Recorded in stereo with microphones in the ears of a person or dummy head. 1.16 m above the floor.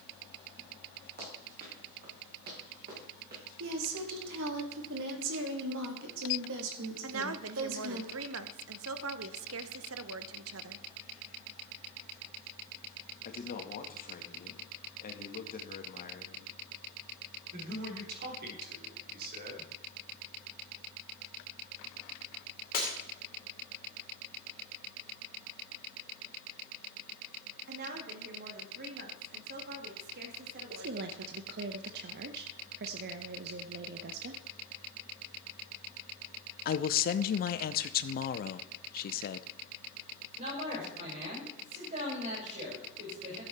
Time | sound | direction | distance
1.2 | running footsteps | 50° right (ahead or behind) | 5 m
3.6 | a woman speaking | 65° right (ahead or behind) | 2 m
7.0 | a woman speaking | 65° right (ahead or behind) | 0.9 m
13.2 | a man speaking | 45° left (ahead or behind) | 1.6 m
17.5 | a man speaking | 55° right (ahead or behind) | 3.5 m
22.7 | breaking glass | 45° left (ahead or behind) | 2 m
27.7 | a woman speaking | 50° right (ahead or behind) | 2 m
30.7 | a woman speaking | 55° right (ahead or behind) | 0.7 m
36.6 | a man speaking | 45° left (ahead or behind) | 0.5 m
40.4 | a man speaking | 40° right (ahead or behind) | 6.5 m